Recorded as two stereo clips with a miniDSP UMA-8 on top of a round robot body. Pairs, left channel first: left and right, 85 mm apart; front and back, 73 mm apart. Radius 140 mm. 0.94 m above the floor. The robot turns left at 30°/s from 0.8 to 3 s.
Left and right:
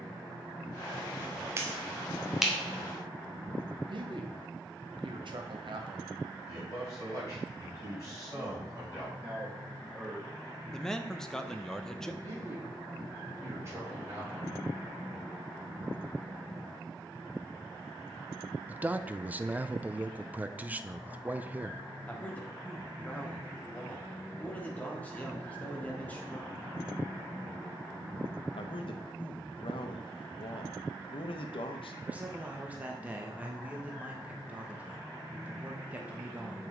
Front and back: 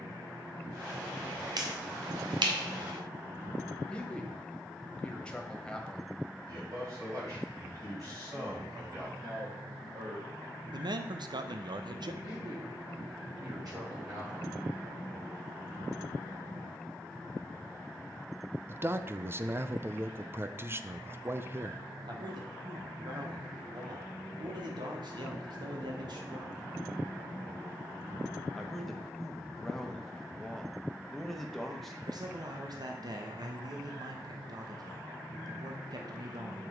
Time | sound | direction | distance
1.6 | a finger snap | 150° right | 1.3 m
3.9 | a man speaking | 75° right | 1.8 m
6.5 | a man speaking | 140° left | 5.5 m
9.2 | a man speaking | 165° right | 5 m
10.7 | a man speaking | 175° left | 0.7 m
12.2 | a man speaking | 150° right | 4 m
18.7 | a man speaking | 150° right | 0.7 m
22.1 | a man speaking | 165° left | 2 m
28.5 | a man speaking | 90° left | 1.2 m
32.1 | a man speaking | 160° right | 1.1 m